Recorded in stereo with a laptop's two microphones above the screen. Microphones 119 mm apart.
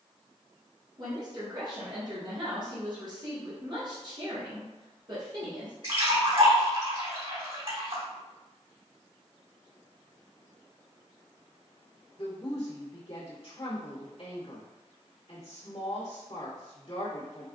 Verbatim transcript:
When Mister Gresham entered the house, he was received with much cheering, but Phineas The Woozy began to tremble with anger, and small sparks darted from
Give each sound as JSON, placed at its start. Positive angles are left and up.
{"t": 1.0, "sound": "a woman speaking", "side_deg": -40, "distance_m": 1.2}
{"t": 5.8, "sound": "a splash", "side_deg": -55, "distance_m": 1.6}
{"t": 12.2, "sound": "a woman speaking", "side_deg": 55, "distance_m": 1.9}